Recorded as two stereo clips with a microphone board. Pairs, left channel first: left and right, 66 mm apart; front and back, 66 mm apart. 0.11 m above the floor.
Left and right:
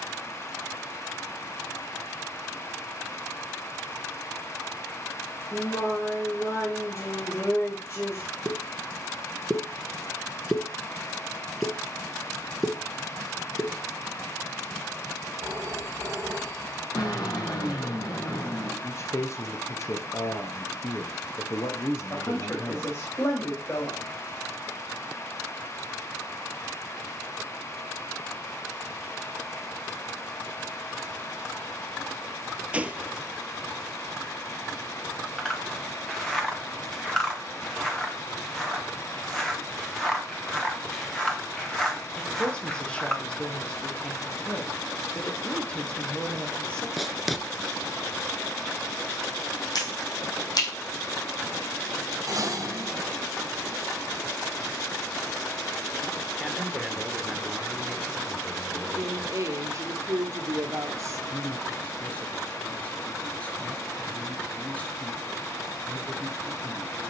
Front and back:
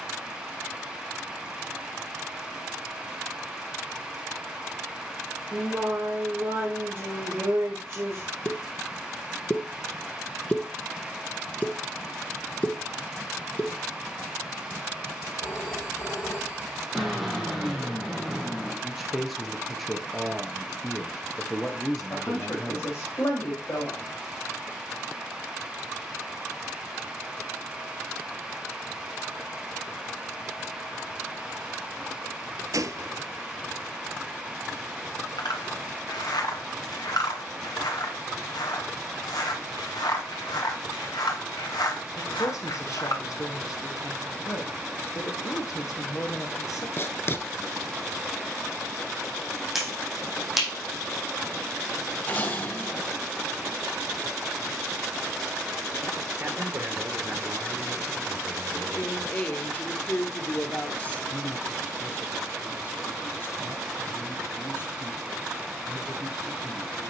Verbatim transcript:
Each face was a picture of awe and fear, but for what reason I did not know. Hunter is a splendid fellow. Christmas shop is doing this for good, but it irritates me more than I can say. Captain Brando was not lying in the company. In age, it appeared to be about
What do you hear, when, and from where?
5.5 s singing: 125° left, 4 m
8.4 s a pop: straight ahead, 1.5 m
15.4 s a phone ringing: 50° right, 3 m
16.9 s a drill: 95° left, 3 m
18.8 s a man speaking: 90° left, 1.8 m
22.1 s a woman speaking: 40° left, 6.5 m
32.7 s a gunshot: 155° right, 0.5 m
35.4 s a zipper: 10° left, 3 m
42.1 s a woman speaking: 20° left, 3 m
47.0 s writing: straight ahead, 0.8 m
49.8 s a finger snap: 90° left, 4 m
52.3 s dishes clattering: 60° right, 2 m
56.4 s a man speaking: straight behind, 2 m
59.0 s a woman speaking: 65° right, 1.6 m
61.3 s a man speaking: 30° left, 1.7 m